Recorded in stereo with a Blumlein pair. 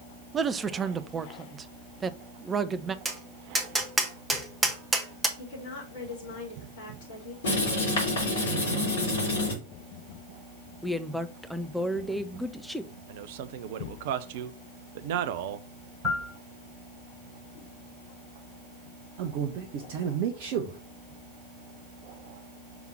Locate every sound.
0.3 s a man speaking: 20° right, 0.6 m
3.0 s tapping: 10° right, 1.6 m
5.4 s a woman speaking: 60° left, 3.5 m
7.4 s writing: 65° left, 3 m
10.8 s a woman speaking: straight ahead, 0.8 m
13.1 s a man speaking: 50° right, 0.7 m
16.0 s a piano: 30° left, 2.5 m
19.2 s a man speaking: 45° right, 0.9 m